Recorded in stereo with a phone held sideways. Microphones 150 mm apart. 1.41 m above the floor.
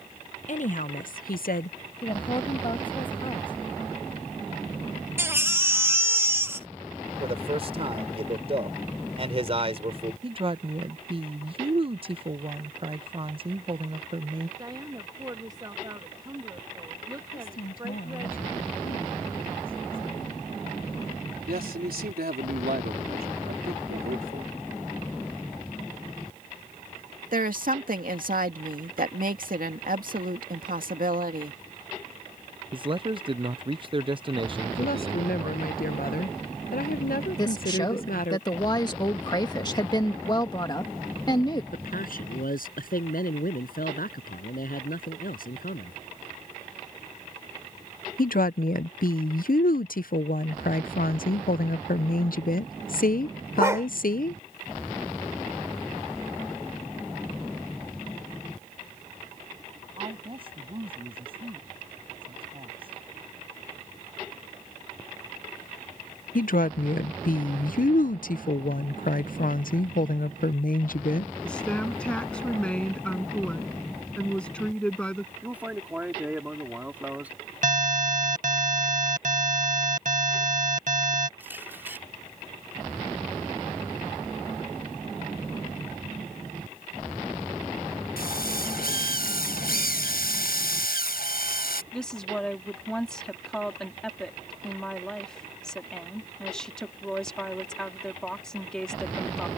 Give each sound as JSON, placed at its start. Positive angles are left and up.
{"t": 0.5, "sound": "a woman speaking", "side_deg": 55}
{"t": 2.0, "sound": "a woman speaking", "side_deg": 35}
{"t": 5.2, "sound": "a baby crying", "side_deg": -15}
{"t": 7.2, "sound": "a man speaking", "side_deg": -40}
{"t": 10.2, "sound": "a woman speaking", "side_deg": -35}
{"t": 14.6, "sound": "a woman speaking", "side_deg": -25}
{"t": 17.3, "sound": "a woman speaking", "side_deg": 80}
{"t": 21.5, "sound": "a man speaking", "side_deg": -75}
{"t": 27.3, "sound": "a woman speaking", "side_deg": -70}
{"t": 32.7, "sound": "a man speaking", "side_deg": -35}
{"t": 34.8, "sound": "a woman speaking", "side_deg": 75}
{"t": 37.4, "sound": "a woman speaking", "side_deg": 30}
{"t": 41.7, "sound": "a man speaking", "side_deg": 70}
{"t": 48.2, "sound": "a woman speaking", "side_deg": 70}
{"t": 53.6, "sound": "a dog barking", "side_deg": -20}
{"t": 60.0, "sound": "a woman speaking", "side_deg": -35}
{"t": 66.3, "sound": "a woman speaking", "side_deg": 70}
{"t": 71.4, "sound": "a woman speaking", "side_deg": 5}
{"t": 75.4, "sound": "a man speaking", "side_deg": -10}
{"t": 77.6, "sound": "an alarm", "side_deg": -60}
{"t": 81.4, "sound": "a camera shutter", "side_deg": -15}
{"t": 88.2, "sound": "a drill", "side_deg": 85}
{"t": 91.9, "sound": "a woman speaking", "side_deg": 5}